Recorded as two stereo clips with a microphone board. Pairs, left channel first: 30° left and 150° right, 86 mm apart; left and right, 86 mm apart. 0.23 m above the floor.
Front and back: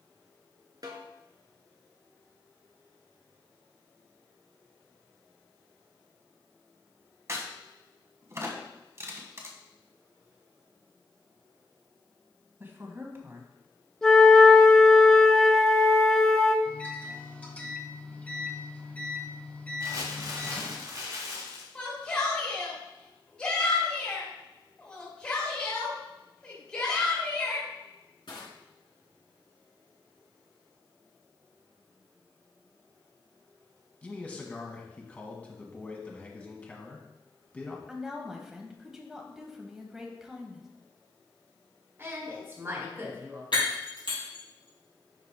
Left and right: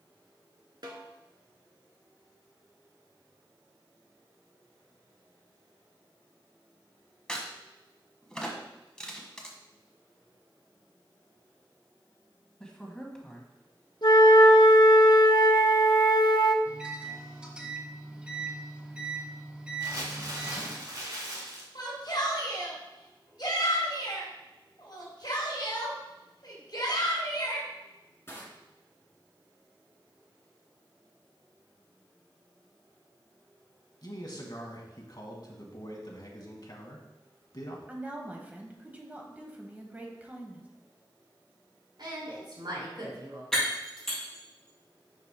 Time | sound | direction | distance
0.8 | a snare drum | 120° right | 1.3 m
7.3 | a crack | 165° left | 1.3 m
12.6 | a woman speaking | 165° left | 1.5 m
14.0 | a flute | 110° left | 0.7 m
16.6 | a microwave | 25° right | 1.2 m
19.8 | crumpling | 120° right | 2.5 m
21.8 | a shout | 95° left | 2.5 m
28.3 | crushing | 35° left | 2.5 m
34.0 | a man speaking | 95° left | 1.6 m
37.9 | a woman speaking | 80° right | 1.1 m
42.0 | a woman speaking | 95° right | 3 m
43.5 | breaking glass | 5° left | 3.5 m